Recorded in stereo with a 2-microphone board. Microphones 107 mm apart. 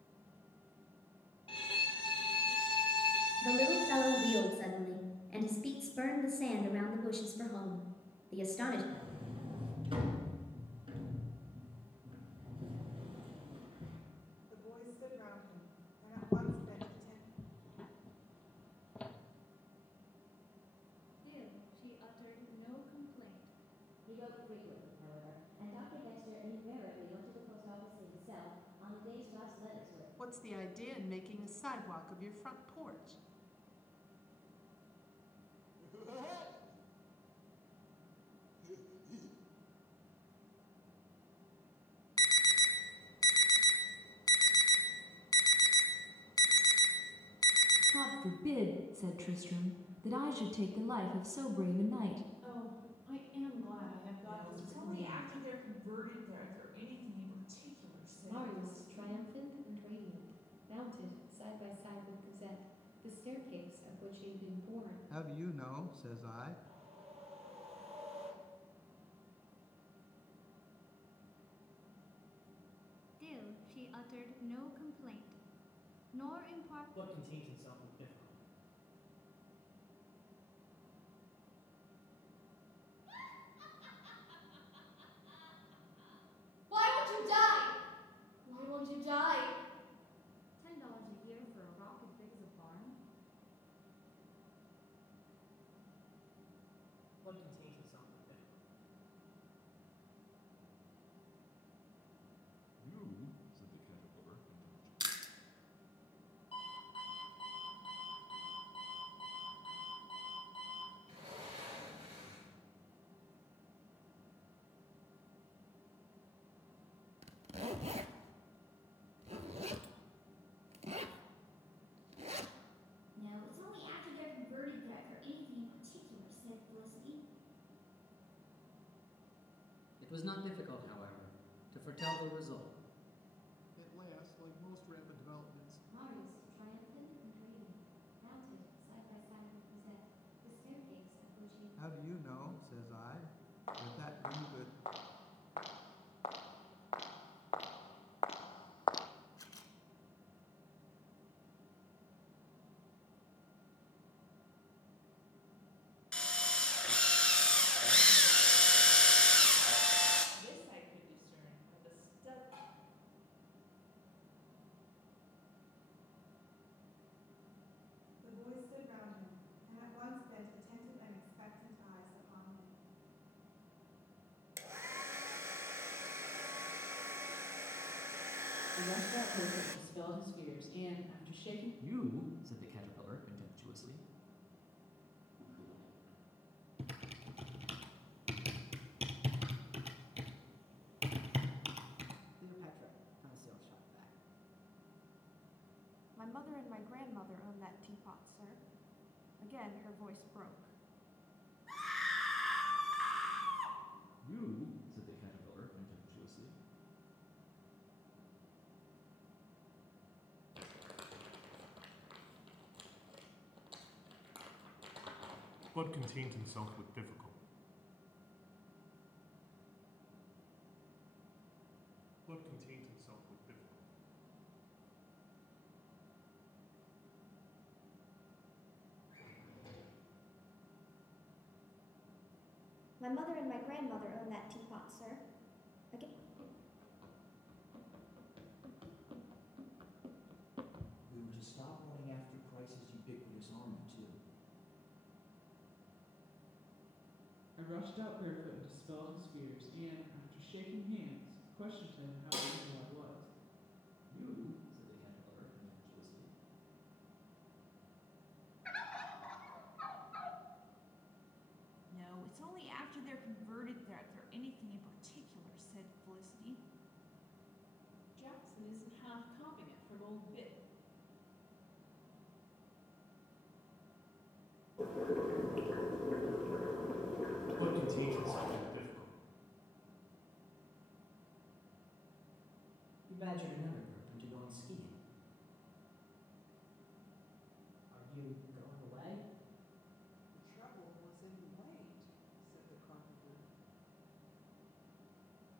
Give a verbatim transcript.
The little fellow wheeled suddenly, and his feet spurned the sand around the bushes for home. The astonished... The boys stood round him, and at once bent attention. Still, she uttered no complaint. He wrote frequently, however, and Doctor Dexter invariably went to the post office himself on the days Scott's letters were. What's the idea in making a sidewalk of your front porch? God forbid, said Tristram, that I should take the life of so brave a knight. Oh, I am glad I have got this. It's only after they're converted that there anything in particular said. Marius, triumphant and radiant, mounted side by side with Cosette, the staircase up which he had been born. How do you know, says I. Still, she uttered no complaint, nor imparted what contains itself with difficulty. Why won't you die? Why won't you die? Ten dollars a year for a rock as big as a barn? What contains itself with difficulty? You, said the caterpillar, It was not difficult, however, to foretell the result. At last, like most rapid developments, Marius, triumphant and radiant, mounted side by side with Cosette, the staircase up which he... How do you know, says I, that that new good... He rushed out quickly to dispel his fears, and, after shaking... You, said the caterpillar contemptuously. Cleopatra, Conseil shot back. My mother and my grandmother owned that teapot, sir. Again, her voice broke. You, said the caterpillar contemptuously. Blood contains himself with difficulty. Blood contains himself with difficulty. My mother and my grandmother own that teapot, sir. Again. We were to stop running after Price's ubiquitous armor, too. I rushed out barefoot and dispelled his fears, and, after shaking hands, questioned him how he knew I was. You, said the caterpillar contemptuously. No, it's only after they're converted that there anything in particular, said Felicity. Jackson isn't half copying it from old Bit. What contains itself with difficulty? You badgered another group into going skiing. Are you going away? The trouble was in the wait, said the carpenter.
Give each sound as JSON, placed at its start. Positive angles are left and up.
{"t": 1.5, "sound": "a violin", "side_deg": 55, "distance_m": 1.5}
{"t": 3.4, "sound": "a woman speaking", "side_deg": 5, "distance_m": 4.0}
{"t": 8.9, "sound": "a sliding door", "side_deg": -55, "distance_m": 3.0}
{"t": 14.5, "sound": "a woman speaking", "side_deg": 35, "distance_m": 8.0}
{"t": 16.2, "sound": "a crack", "side_deg": 10, "distance_m": 1.2}
{"t": 21.2, "sound": "a woman speaking", "side_deg": 45, "distance_m": 3.5}
{"t": 24.1, "sound": "a woman speaking", "side_deg": -65, "distance_m": 4.5}
{"t": 30.2, "sound": "a woman speaking", "side_deg": 5, "distance_m": 1.5}
{"t": 35.8, "sound": "laughter", "side_deg": -20, "distance_m": 1.3}
{"t": 42.2, "sound": "an alarm", "side_deg": 35, "distance_m": 1.3}
{"t": 47.9, "sound": "a woman speaking", "side_deg": -30, "distance_m": 1.5}
{"t": 52.4, "sound": "a woman speaking", "side_deg": -10, "distance_m": 4.5}
{"t": 54.2, "sound": "a woman speaking", "side_deg": -75, "distance_m": 7.5}
{"t": 58.3, "sound": "a woman speaking", "side_deg": -65, "distance_m": 4.5}
{"t": 65.1, "sound": "a man speaking", "side_deg": -10, "distance_m": 1.3}
{"t": 66.7, "sound": "a whoosh", "side_deg": -80, "distance_m": 2.0}
{"t": 73.2, "sound": "a woman speaking", "side_deg": -5, "distance_m": 1.8}
{"t": 77.0, "sound": "a man speaking", "side_deg": 60, "distance_m": 3.5}
{"t": 83.1, "sound": "a giggle", "side_deg": -70, "distance_m": 3.0}
{"t": 86.7, "sound": "a shout", "side_deg": -80, "distance_m": 7.5}
{"t": 90.6, "sound": "a woman speaking", "side_deg": 25, "distance_m": 2.0}
{"t": 97.2, "sound": "a man speaking", "side_deg": 40, "distance_m": 7.5}
{"t": 102.8, "sound": "a man speaking", "side_deg": 40, "distance_m": 1.6}
{"t": 105.0, "sound": "chewing", "side_deg": -40, "distance_m": 1.2}
{"t": 106.5, "sound": "an alarm clock", "side_deg": 55, "distance_m": 2.5}
{"t": 111.0, "sound": "a sliding door", "side_deg": -85, "distance_m": 7.0}
{"t": 117.2, "sound": "a zipper", "side_deg": -80, "distance_m": 0.8}
{"t": 123.2, "sound": "a woman speaking", "side_deg": -65, "distance_m": 8.0}
{"t": 130.0, "sound": "a man speaking", "side_deg": 45, "distance_m": 2.5}
{"t": 132.0, "sound": "a violin", "side_deg": 0, "distance_m": 0.9}
{"t": 133.8, "sound": "a man speaking", "side_deg": 35, "distance_m": 1.4}
{"t": 135.9, "sound": "a woman speaking", "side_deg": -70, "distance_m": 9.5}
{"t": 141.8, "sound": "a man speaking", "side_deg": 25, "distance_m": 1.5}
{"t": 143.7, "sound": "footsteps", "side_deg": 85, "distance_m": 4.0}
{"t": 149.4, "sound": "a camera shutter", "side_deg": 35, "distance_m": 1.2}
{"t": 156.1, "sound": "a drill", "side_deg": 10, "distance_m": 1.7}
{"t": 160.3, "sound": "a woman speaking", "side_deg": -50, "distance_m": 4.5}
{"t": 162.5, "sound": "tapping", "side_deg": -65, "distance_m": 8.0}
{"t": 168.2, "sound": "a woman speaking", "side_deg": -80, "distance_m": 9.5}
{"t": 174.6, "sound": "a hair dryer", "side_deg": -25, "distance_m": 0.6}
{"t": 178.8, "sound": "a woman speaking", "side_deg": 50, "distance_m": 5.0}
{"t": 181.8, "sound": "a man speaking", "side_deg": -30, "distance_m": 1.8}
{"t": 185.4, "sound": "a drawer", "side_deg": -40, "distance_m": 6.0}
{"t": 186.8, "sound": "typing on a keyboard", "side_deg": -70, "distance_m": 1.1}
{"t": 192.4, "sound": "a man speaking", "side_deg": -45, "distance_m": 1.9}
{"t": 196.2, "sound": "a woman speaking", "side_deg": -15, "distance_m": 1.3}
{"t": 201.7, "sound": "a scream", "side_deg": 0, "distance_m": 2.5}
{"t": 204.2, "sound": "a man speaking", "side_deg": 35, "distance_m": 2.0}
{"t": 210.6, "sound": "crumpling", "side_deg": -50, "distance_m": 2.5}
{"t": 215.8, "sound": "a man speaking", "side_deg": -15, "distance_m": 1.0}
{"t": 222.3, "sound": "a man speaking", "side_deg": -20, "distance_m": 1.9}
{"t": 229.1, "sound": "a drawer", "side_deg": 45, "distance_m": 7.0}
{"t": 233.0, "sound": "a woman speaking", "side_deg": -5, "distance_m": 3.0}
{"t": 236.2, "sound": "running footsteps", "side_deg": -60, "distance_m": 5.5}
{"t": 241.1, "sound": "a man speaking", "side_deg": 65, "distance_m": 4.0}
{"t": 247.6, "sound": "a woman speaking", "side_deg": -55, "distance_m": 2.5}
{"t": 252.3, "sound": "a snare drum", "side_deg": -65, "distance_m": 4.5}
{"t": 254.1, "sound": "a man speaking", "side_deg": -80, "distance_m": 8.5}
{"t": 258.6, "sound": "a bird", "side_deg": 10, "distance_m": 1.6}
{"t": 261.9, "sound": "a woman speaking", "side_deg": -5, "distance_m": 1.1}
{"t": 268.2, "sound": "a woman speaking", "side_deg": 75, "distance_m": 4.0}
{"t": 274.8, "sound": "boiling", "side_deg": 0, "distance_m": 5.0}
{"t": 277.6, "sound": "a man speaking", "side_deg": -35, "distance_m": 5.0}
{"t": 283.1, "sound": "a man speaking", "side_deg": -45, "distance_m": 4.5}
{"t": 287.9, "sound": "a man speaking", "side_deg": -80, "distance_m": 6.5}
{"t": 290.3, "sound": "a woman speaking", "side_deg": 40, "distance_m": 6.5}